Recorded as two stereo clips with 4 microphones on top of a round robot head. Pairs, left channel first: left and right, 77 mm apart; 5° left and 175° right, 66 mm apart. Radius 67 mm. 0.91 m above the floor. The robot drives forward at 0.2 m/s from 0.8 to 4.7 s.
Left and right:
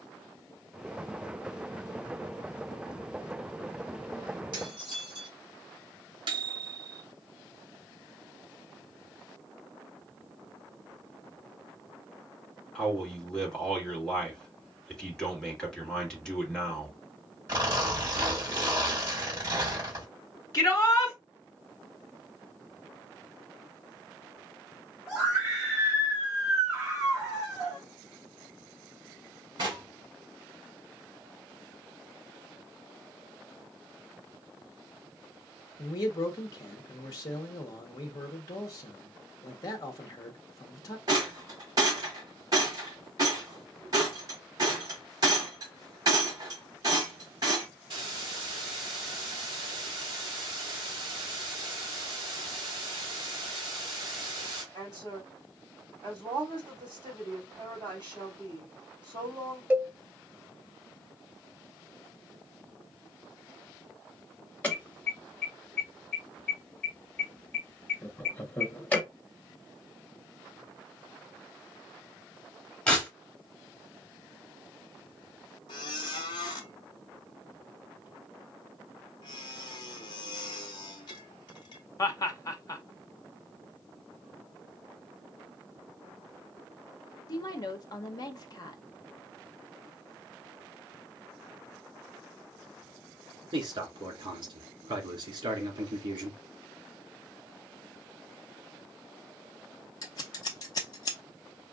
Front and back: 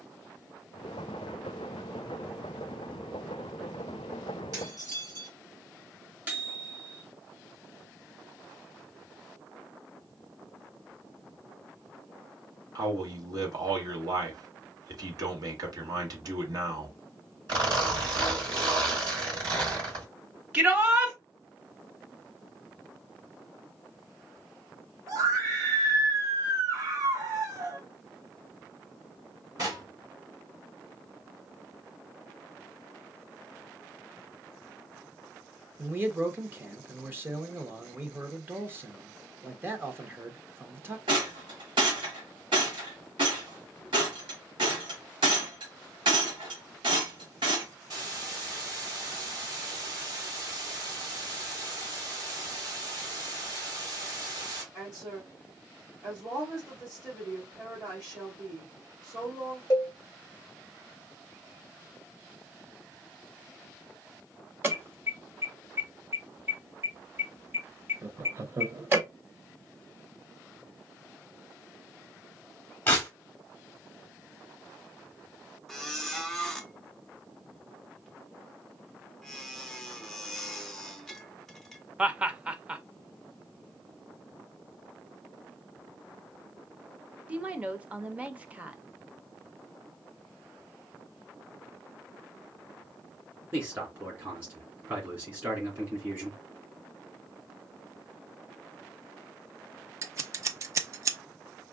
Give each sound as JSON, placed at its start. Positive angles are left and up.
{"t": 4.5, "sound": "dishes clattering", "azimuth_deg": -125, "distance_m": 2.5}
{"t": 6.3, "sound": "a microwave", "azimuth_deg": -100, "distance_m": 0.8}
{"t": 12.8, "sound": "a man speaking", "azimuth_deg": 170, "distance_m": 1.4}
{"t": 17.5, "sound": "a zipper", "azimuth_deg": -150, "distance_m": 2.5}
{"t": 20.5, "sound": "a shout", "azimuth_deg": 120, "distance_m": 1.3}
{"t": 25.1, "sound": "a scream", "azimuth_deg": -165, "distance_m": 1.2}
{"t": 29.6, "sound": "knocking", "azimuth_deg": -130, "distance_m": 2.5}
{"t": 35.8, "sound": "a man speaking", "azimuth_deg": 130, "distance_m": 0.8}
{"t": 41.1, "sound": "a rattle", "azimuth_deg": -145, "distance_m": 1.5}
{"t": 47.9, "sound": "a hiss", "azimuth_deg": -140, "distance_m": 3.0}
{"t": 54.7, "sound": "a woman speaking", "azimuth_deg": -135, "distance_m": 3.0}
{"t": 59.7, "sound": "a cowbell", "azimuth_deg": -30, "distance_m": 0.8}
{"t": 64.6, "sound": "an alarm", "azimuth_deg": 150, "distance_m": 1.3}
{"t": 68.0, "sound": "laughter", "azimuth_deg": 150, "distance_m": 0.8}
{"t": 72.9, "sound": "tearing paper", "azimuth_deg": 35, "distance_m": 0.7}
{"t": 75.7, "sound": "a squeak", "azimuth_deg": 90, "distance_m": 0.5}
{"t": 82.0, "sound": "laughter", "azimuth_deg": 120, "distance_m": 0.8}
{"t": 87.3, "sound": "a woman speaking", "azimuth_deg": 120, "distance_m": 0.8}
{"t": 93.5, "sound": "a man speaking", "azimuth_deg": -110, "distance_m": 2.0}
{"t": 100.0, "sound": "scissors", "azimuth_deg": 145, "distance_m": 0.5}